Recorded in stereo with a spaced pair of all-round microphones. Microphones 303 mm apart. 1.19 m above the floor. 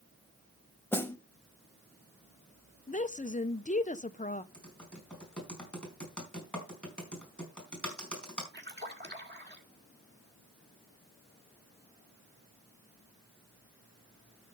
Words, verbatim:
This is indeed a surprise.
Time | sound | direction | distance
0.9 | a snare drum | 5° left (ahead or behind) | 1.1 m
2.9 | a woman speaking | 25° left (ahead or behind) | 0.7 m
4.5 | typing on a keyboard | 5° left (ahead or behind) | 5 m
8.5 | a splash | 35° right (ahead or behind) | 1.6 m